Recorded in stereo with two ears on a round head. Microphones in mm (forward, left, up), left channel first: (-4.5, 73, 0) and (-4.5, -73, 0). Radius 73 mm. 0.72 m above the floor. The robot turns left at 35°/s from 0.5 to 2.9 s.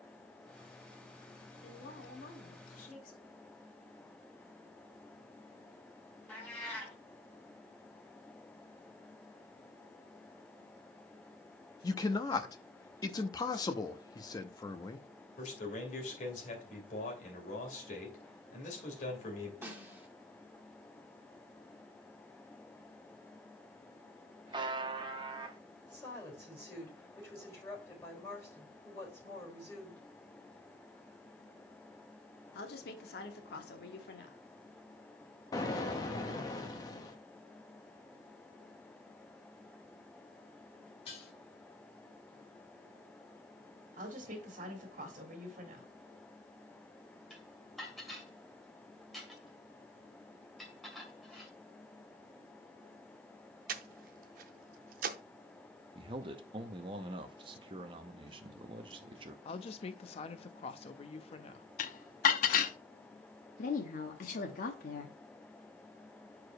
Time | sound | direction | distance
1.5 | a woman speaking | 100° left | 2.5 m
6.3 | a cat meowing | 10° left (ahead or behind) | 2.5 m
11.8 | a man speaking | 25° left (ahead or behind) | 0.7 m
15.4 | a man speaking | 45° left (ahead or behind) | 2.5 m
19.6 | a snare drum | 10° right (ahead or behind) | 1.4 m
24.5 | a buzzer | 30° right (ahead or behind) | 0.7 m
25.9 | a woman speaking | 15° left (ahead or behind) | 3.5 m
32.5 | a woman speaking | 65° left (ahead or behind) | 1.5 m
35.5 | an explosion | 20° left (ahead or behind) | 1.0 m
41.1 | dishes clattering | 35° left (ahead or behind) | 1.7 m
44.0 | a woman speaking | 50° right (ahead or behind) | 1.6 m
47.3 | dishes clattering | centre (ahead or behind) | 2 m
53.7 | breathing | 55° right (ahead or behind) | 0.6 m
56.0 | a man speaking | 30° right (ahead or behind) | 0.6 m
59.5 | a woman speaking | 35° left (ahead or behind) | 0.6 m
61.8 | dishes clattering | 50° left (ahead or behind) | 0.7 m
63.6 | a woman speaking | 55° left (ahead or behind) | 0.9 m